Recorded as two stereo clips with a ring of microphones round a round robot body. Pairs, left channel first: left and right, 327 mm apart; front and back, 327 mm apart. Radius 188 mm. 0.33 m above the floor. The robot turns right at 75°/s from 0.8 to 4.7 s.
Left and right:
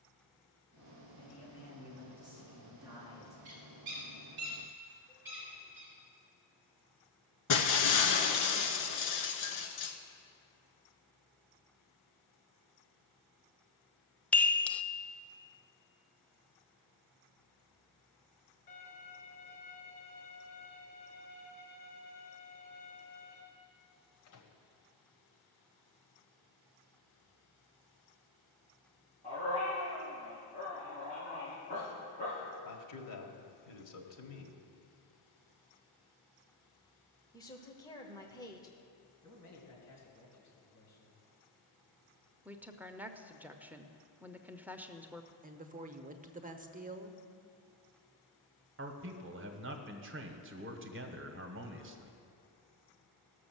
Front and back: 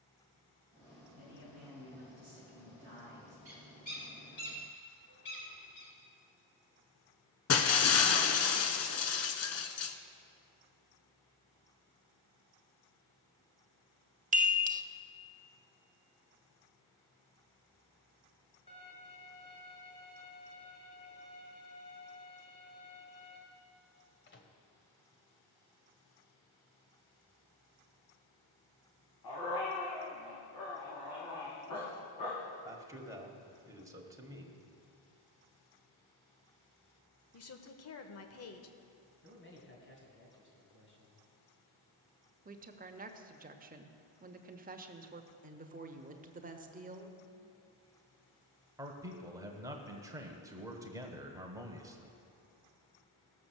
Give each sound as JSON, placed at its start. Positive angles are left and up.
{"t": 1.1, "sound": "a man speaking", "azimuth_deg": 110, "distance_m": 5.0}
{"t": 3.5, "sound": "a bird", "azimuth_deg": -100, "distance_m": 3.5}
{"t": 7.5, "sound": "breaking glass", "azimuth_deg": 45, "distance_m": 0.9}
{"t": 14.3, "sound": "a chime", "azimuth_deg": 170, "distance_m": 0.6}
{"t": 18.7, "sound": "a violin", "azimuth_deg": 70, "distance_m": 4.5}
{"t": 24.3, "sound": "a microwave", "azimuth_deg": 50, "distance_m": 1.5}
{"t": 29.2, "sound": "a dog barking", "azimuth_deg": 20, "distance_m": 5.5}
{"t": 32.6, "sound": "a man speaking", "azimuth_deg": 100, "distance_m": 1.7}
{"t": 37.3, "sound": "a woman speaking", "azimuth_deg": 15, "distance_m": 1.1}
{"t": 39.2, "sound": "a man speaking", "azimuth_deg": 50, "distance_m": 2.5}
{"t": 42.5, "sound": "a woman speaking", "azimuth_deg": -170, "distance_m": 0.9}
{"t": 45.4, "sound": "a woman speaking", "azimuth_deg": -135, "distance_m": 1.0}
{"t": 48.8, "sound": "a man speaking", "azimuth_deg": -105, "distance_m": 1.2}